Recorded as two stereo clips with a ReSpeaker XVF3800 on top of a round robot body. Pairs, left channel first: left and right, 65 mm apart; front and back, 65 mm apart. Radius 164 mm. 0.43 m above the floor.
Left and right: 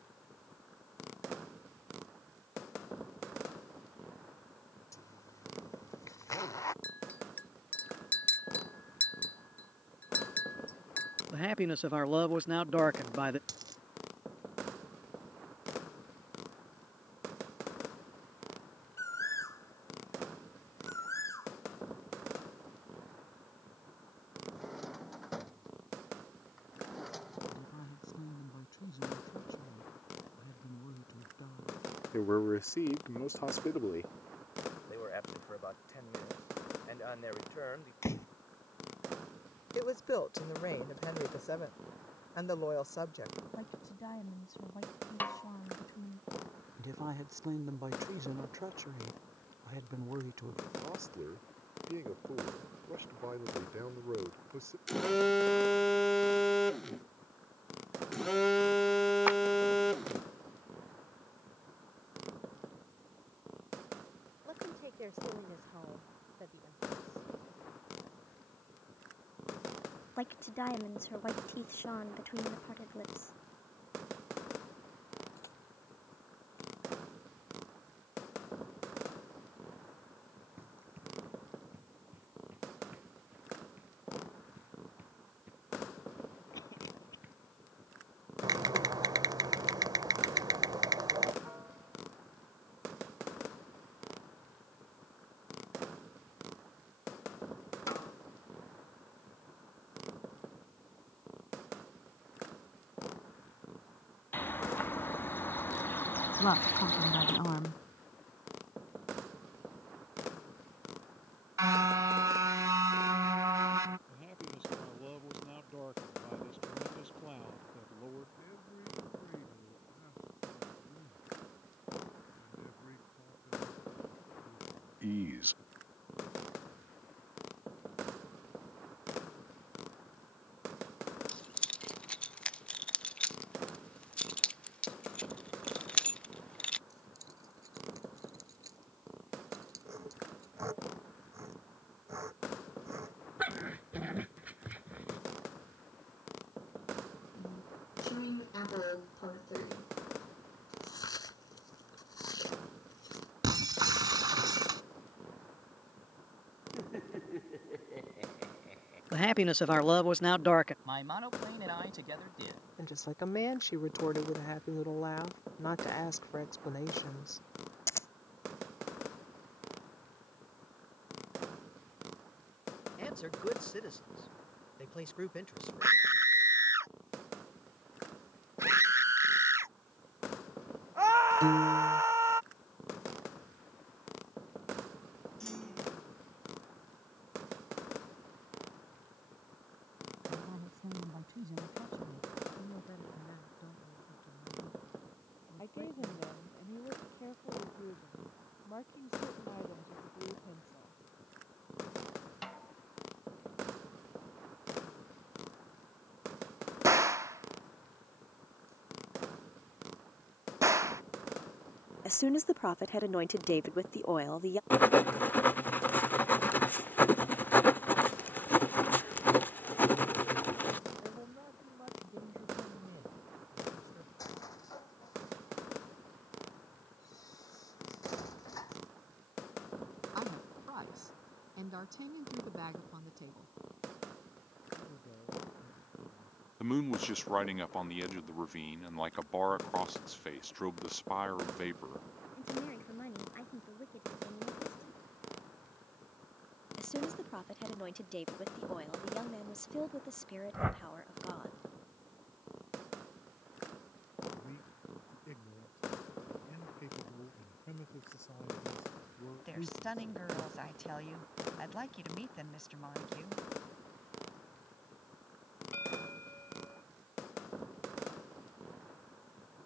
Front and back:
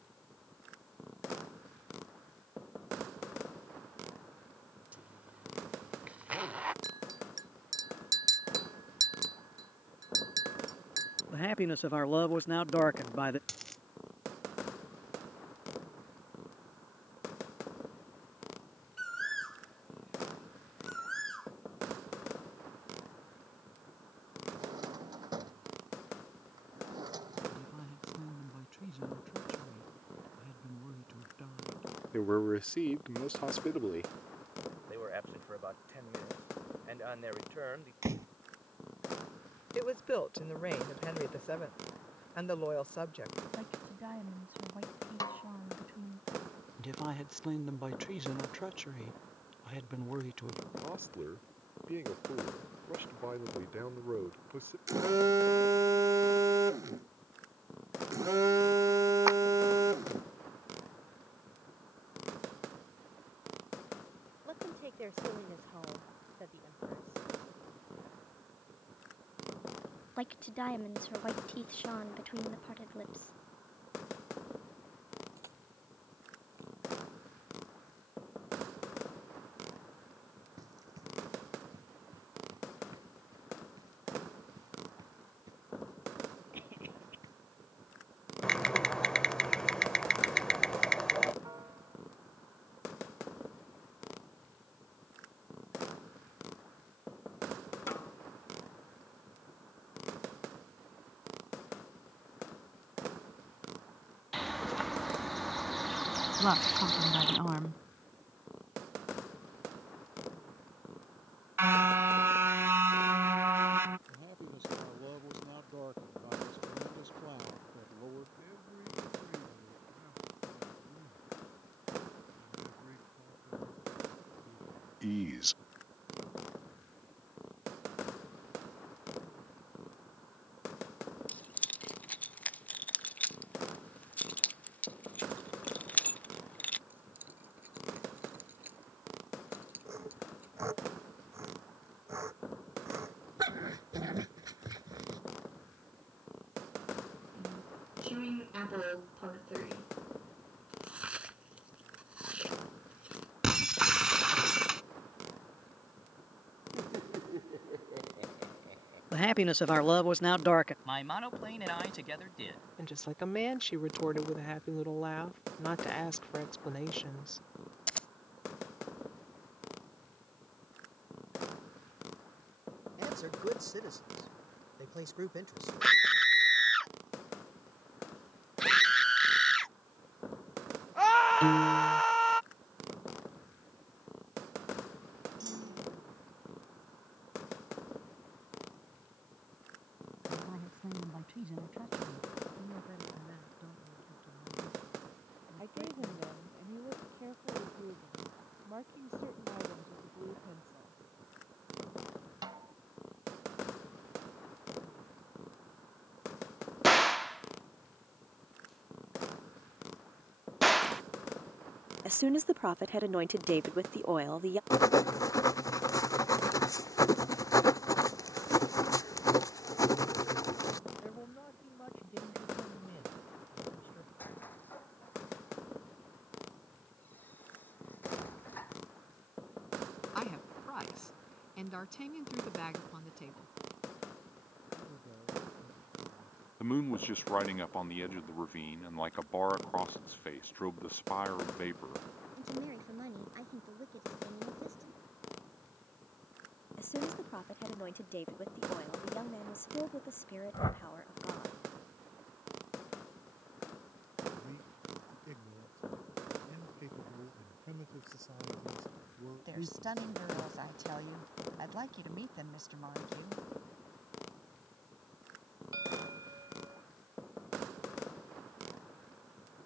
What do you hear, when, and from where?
4.9 s a zipper: 115° left
6.8 s a clink: 160° left
11.3 s a man speaking: 35° right
13.5 s a dropped coin: 85° right
19.0 s a bird: 80° left
24.5 s a drawer: 175° right
27.5 s a woman speaking: 95° left
32.1 s a man speaking: 70° left
34.9 s a man speaking: 125° left
38.0 s a door slam: 135° left
39.8 s a woman speaking: 70° left
43.5 s a woman speaking: 115° left
45.2 s a snare drum: 30° left
46.8 s a woman speaking: 100° right
50.7 s a man speaking: 125° right
54.9 s a phone buzzing: 175° left
59.3 s a clap: 150° right
64.5 s a woman speaking: 130° right
70.2 s a woman speaking: 60° left
75.4 s crushing: 135° left
80.6 s running footsteps: 150° right; by 87.4 s 155° right
86.5 s a cough: 120° left
88.4 s typing on a keyboard: 80° right
91.4 s a piano: 145° right
97.9 s a snare drum: 55° left
104.3 s a bird: 90° left
106.4 s a woman speaking: 100° left
111.6 s a car horn: 125° right
114.1 s a man speaking: 170° right
118.4 s a man speaking: 130° left
125.0 s a man speaking: 95° right
131.3 s keys jangling: 35° left
136.9 s keys jangling: 120° right
139.8 s sawing: 135° right
143.4 s a dog barking: 155° right
147.3 s chewing: 105° left
153.4 s breaking glass: 100° right
156.7 s laughter: straight behind
159.1 s a man speaking: 45° left
160.8 s a man speaking: 85° right
162.8 s a woman speaking: 80° left
167.9 s scissors: 65° left
173.0 s a man speaking: 165° left
175.8 s a scream: 80° right
181.4 s a piano: 65° right
185.4 s a clunk: 170° left
190.3 s a woman speaking: 105° right
192.6 s a woman speaking: 115° left
195.6 s a woman speaking: 135° left
202.4 s a snare drum: 175° left
206.8 s a gunshot: 90° right
212.1 s a woman speaking: 130° left
214.7 s writing: 30° left
221.0 s a man speaking: 60° right
224.2 s a squeak: 65° left
230.2 s a woman speaking: 80° right
234.7 s a man speaking: 125° left
236.6 s a man speaking: straight ahead
242.4 s a woman speaking: 145° left
246.8 s a woman speaking: 15° left
250.5 s a whoosh: 20° right
254.3 s a man speaking: 140° left
259.4 s a woman speaking: 175° left
265.7 s a bell: 145° left